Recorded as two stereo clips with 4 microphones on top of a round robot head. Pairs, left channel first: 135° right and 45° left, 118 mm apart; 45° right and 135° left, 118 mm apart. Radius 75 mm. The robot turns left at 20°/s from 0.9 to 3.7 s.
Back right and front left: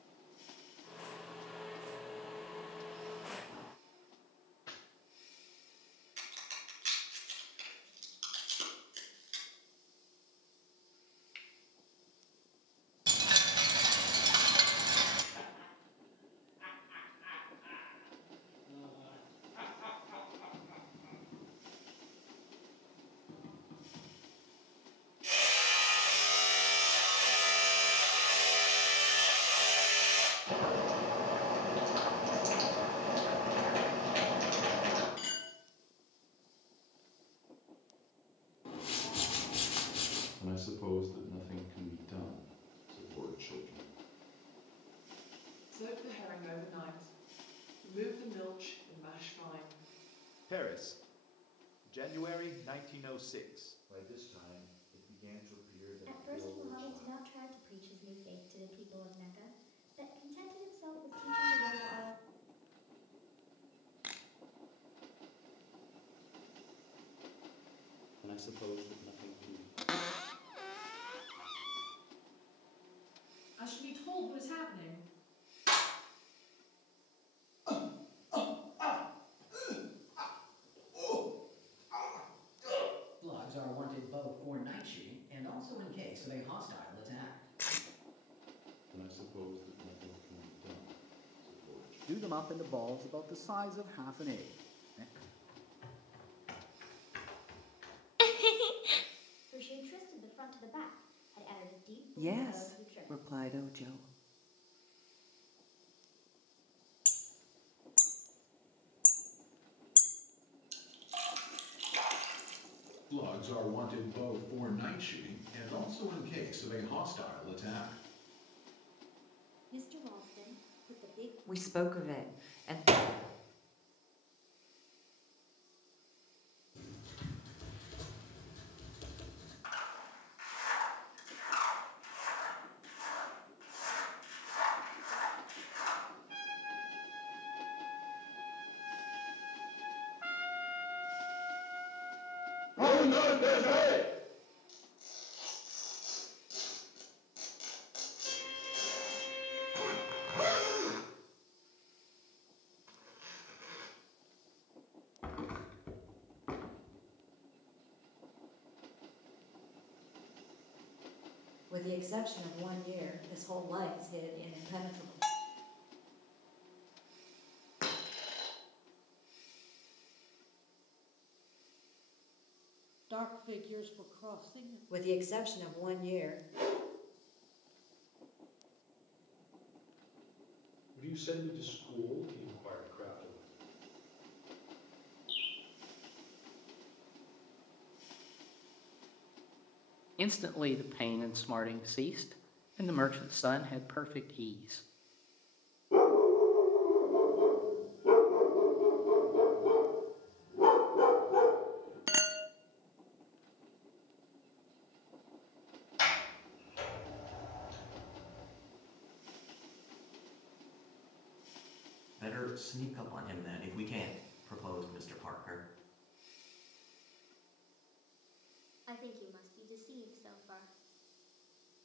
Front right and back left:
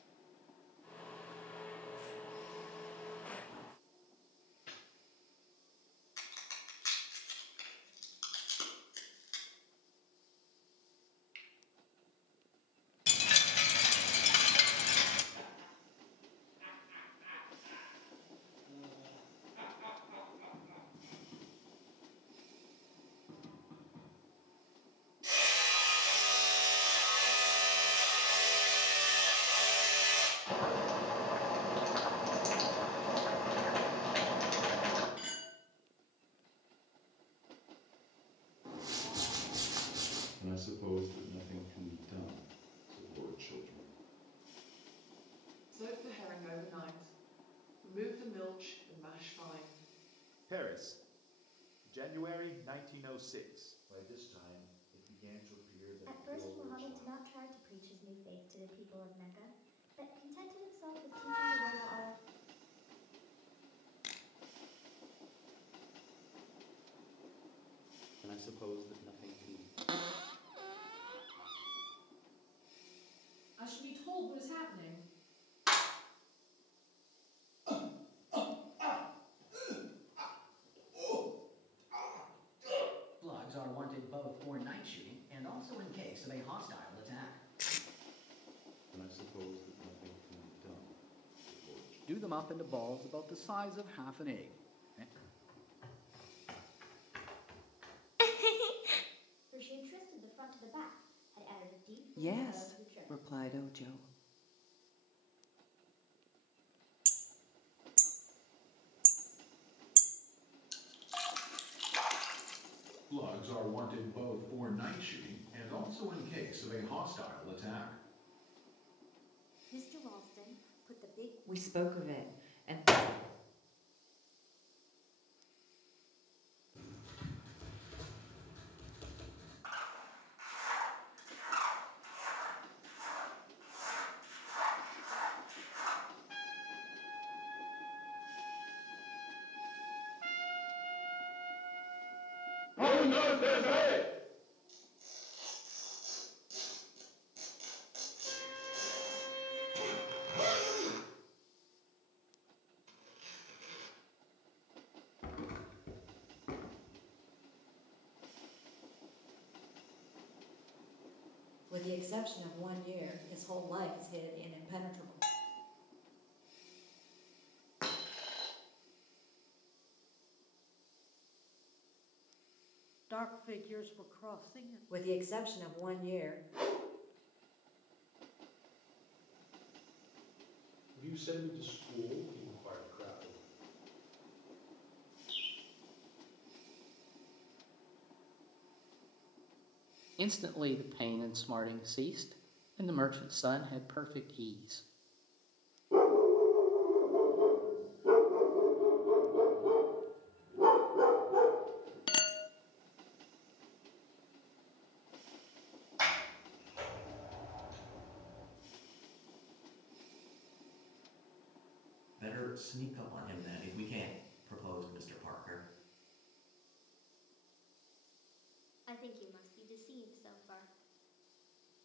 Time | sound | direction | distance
4.7 | footsteps | 75° right | 3 m
6.2 | a crack | 20° left | 4 m
11.3 | cutlery clinking | 135° left | 2.5 m
13.1 | a chime | 10° right | 0.8 m
15.3 | laughter | 155° left | 5 m
20.5 | tapping | 150° right | 6.5 m
25.2 | hammering | 75° left | 5 m
30.5 | boiling | 40° left | 5 m
35.2 | a clink | 140° right | 7.5 m
38.6 | a whoosh | 170° right | 1.7 m
40.4 | a man speaking | 150° left | 3.5 m
45.7 | a woman speaking | 140° right | 8 m
50.5 | a man speaking | 175° right | 1.5 m
53.9 | a man speaking | 90° left | 2.5 m
56.1 | a woman speaking | 70° left | 3 m
61.1 | a squeak | 115° right | 1.1 m
64.0 | a camera shutter | 30° right | 0.9 m
68.2 | a man speaking | 120° right | 1.5 m
69.8 | a cupboard door | 140° left | 0.7 m
73.6 | a woman speaking | 170° right | 6.5 m
75.7 | a clap | 50° left | 6.5 m
77.7 | a shout | 165° left | 6 m
83.2 | a man speaking | 60° left | 4 m
87.6 | tape being pulled | 65° right | 0.7 m
88.9 | a man speaking | 30° left | 1.9 m
92.1 | a man speaking | 65° left | 0.8 m
95.2 | running footsteps | 105° right | 3.5 m
98.2 | a giggle | 105° right | 0.7 m
99.5 | a woman speaking | straight behind | 2.5 m
102.2 | a woman speaking | 5° right | 0.8 m
107.0 | hammering | 145° left | 0.7 m
110.7 | a splash | 45° left | 1.3 m
113.1 | a man speaking | 145° right | 4.5 m
119.7 | a woman speaking | 20° left | 1.6 m
121.5 | a woman speaking | 135° left | 1.6 m
122.9 | a gunshot | 45° left | 1.0 m
126.8 | writing | 120° right | 5.5 m
129.6 | a zipper | 160° right | 8.5 m
136.3 | a trumpet | 45° left | 6 m
140.2 | a trumpet | 120° left | 0.7 m
142.8 | a shout | 110° right | 0.9 m
144.7 | tearing paper | 175° left | 3.5 m
148.2 | a violin | 165° right | 3 m
149.7 | a zipper | 115° left | 1.6 m
155.2 | a thud | 55° right | 1.8 m
161.7 | a woman speaking | 95° left | 3 m
165.2 | a bell | 45° right | 0.9 m
167.8 | a dropped coin | 125° right | 4 m
173.1 | a man speaking | 25° left | 1.3 m
174.9 | a woman speaking | 120° right | 1.9 m
176.5 | a whoosh | 55° left | 3 m
180.9 | a man speaking | straight behind | 8.5 m
185.3 | a bird | 120° right | 2 m
190.2 | a man speaking | 155° left | 0.9 m
195.9 | a dog barking | 170° right | 6.5 m
202.1 | a clink | 15° right | 0.7 m
206.0 | a sliding door | 155° right | 4.5 m
212.2 | a man speaking | 130° left | 3.5 m
218.9 | a woman speaking | 5° right | 1.7 m